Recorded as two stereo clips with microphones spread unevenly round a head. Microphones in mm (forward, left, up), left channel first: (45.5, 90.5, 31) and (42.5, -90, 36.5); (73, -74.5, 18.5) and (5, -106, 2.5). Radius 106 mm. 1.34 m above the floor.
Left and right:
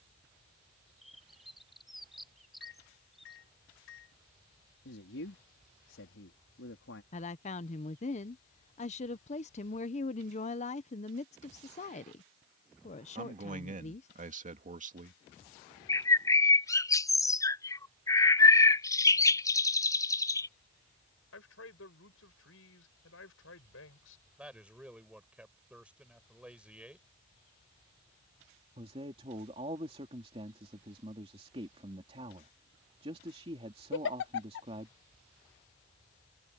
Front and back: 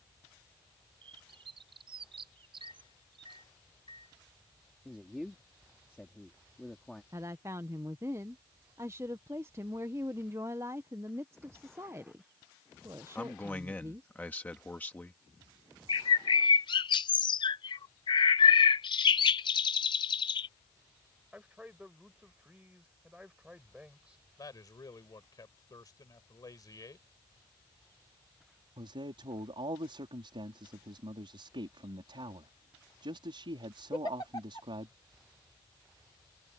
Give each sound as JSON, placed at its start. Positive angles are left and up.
{"t": 1.0, "sound": "a bird", "azimuth_deg": 180}
{"t": 2.6, "sound": "a microwave", "azimuth_deg": 85}
{"t": 4.8, "sound": "a man speaking", "azimuth_deg": 110}
{"t": 7.1, "sound": "a woman speaking", "azimuth_deg": 145}
{"t": 13.2, "sound": "a man speaking", "azimuth_deg": -45}
{"t": 15.9, "sound": "a bird", "azimuth_deg": 20}
{"t": 21.3, "sound": "a man speaking", "azimuth_deg": 120}
{"t": 24.4, "sound": "a man speaking", "azimuth_deg": -5}
{"t": 28.8, "sound": "a man speaking", "azimuth_deg": -155}
{"t": 33.9, "sound": "a giggle", "azimuth_deg": 95}